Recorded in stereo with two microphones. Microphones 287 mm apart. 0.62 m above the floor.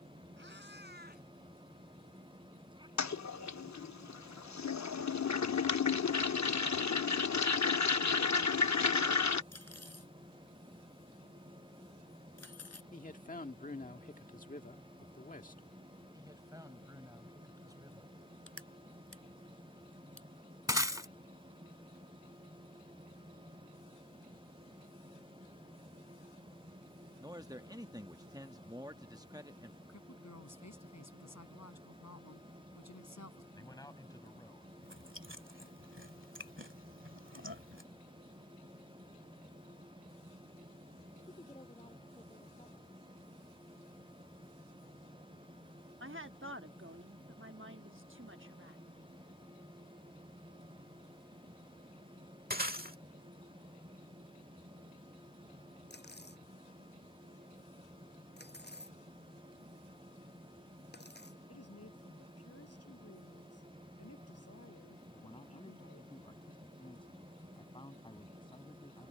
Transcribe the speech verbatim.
He had found Brunau Hecata's river of the west. He had found Brunau Hecata's river. Nor is there anything which tends more to discredit and... The crippled girl was face to face with a psychological problem, which in itself was... They went out into the road. You could get over that if you take it. I had thought of going, but my mind was too much erratic.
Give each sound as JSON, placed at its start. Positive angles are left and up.
{"t": 0.4, "sound": "a cat meowing", "side_deg": -40}
{"t": 3.0, "sound": "a toilet flushing", "side_deg": 75}
{"t": 9.5, "sound": "cutlery clinking", "side_deg": 60}
{"t": 12.9, "sound": "a man speaking", "side_deg": 30}
{"t": 16.1, "sound": "a man speaking", "side_deg": -10}
{"t": 18.5, "sound": "crushing", "side_deg": -50}
{"t": 20.7, "sound": "breaking glass", "side_deg": -15}
{"t": 27.2, "sound": "a man speaking", "side_deg": -15}
{"t": 29.9, "sound": "a woman speaking", "side_deg": 70}
{"t": 33.5, "sound": "a man speaking", "side_deg": 15}
{"t": 34.8, "sound": "chewing", "side_deg": -45}
{"t": 41.3, "sound": "a woman speaking", "side_deg": 20}
{"t": 46.0, "sound": "a woman speaking", "side_deg": -45}
{"t": 52.5, "sound": "breaking glass", "side_deg": -30}
{"t": 55.9, "sound": "cutlery clinking", "side_deg": 35}
{"t": 61.5, "sound": "a woman speaking", "side_deg": 55}
{"t": 65.1, "sound": "a man speaking", "side_deg": 15}